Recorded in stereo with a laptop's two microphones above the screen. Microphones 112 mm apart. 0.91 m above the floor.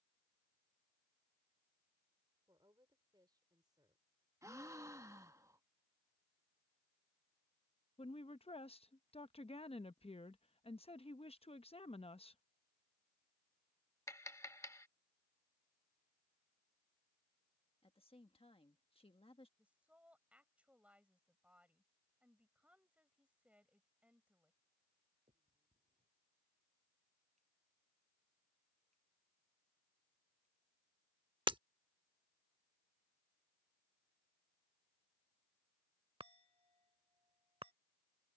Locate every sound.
2.5 s a woman speaking: 35° right (ahead or behind)
4.4 s a gasp: 25° right (ahead or behind)
8.0 s a woman speaking: 55° left (ahead or behind)
14.1 s tapping: 25° left (ahead or behind)
17.8 s a woman speaking: 55° left (ahead or behind)
19.6 s a woman speaking: 10° right (ahead or behind)
25.3 s a finger snap: 85° right
31.5 s breaking glass: 45° right (ahead or behind)
36.2 s a chime: 50° right (ahead or behind)